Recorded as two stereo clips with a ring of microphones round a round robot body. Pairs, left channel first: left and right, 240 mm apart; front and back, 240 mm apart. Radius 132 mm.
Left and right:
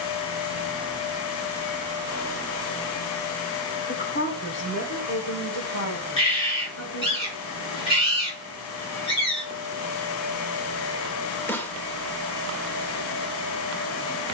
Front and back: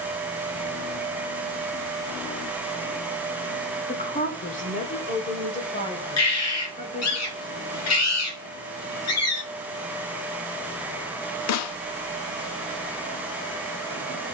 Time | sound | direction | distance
3.9 | a woman speaking | 45° left | 1.2 m
6.2 | a bird | 20° left | 4 m
11.5 | a snare drum | 10° left | 0.6 m